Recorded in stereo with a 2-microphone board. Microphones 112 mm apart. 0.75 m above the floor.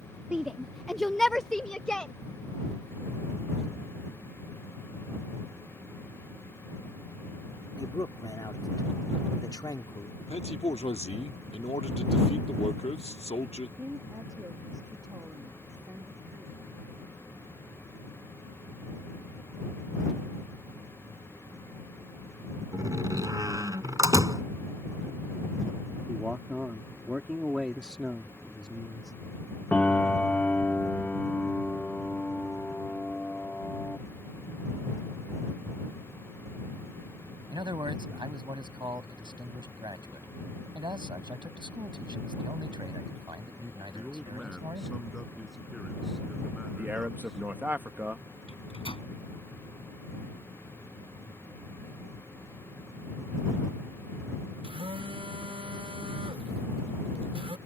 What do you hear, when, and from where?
0.3 s a shout: 10° right (ahead or behind); by 2.1 s 10° left (ahead or behind)
7.8 s a man speaking: 40° left (ahead or behind)
10.2 s a man speaking: 65° left (ahead or behind)
13.8 s a woman speaking: 30° right (ahead or behind)
22.7 s a door slam: 30° right (ahead or behind)
26.1 s a man speaking: 5° right (ahead or behind)
29.7 s a piano: 15° left (ahead or behind)
37.5 s a man speaking: 40° right (ahead or behind)
43.9 s a man speaking: centre (ahead or behind)
46.8 s a man speaking: 15° right (ahead or behind)
48.5 s a microwave: 55° left (ahead or behind)
54.6 s a phone buzzing: 55° right (ahead or behind)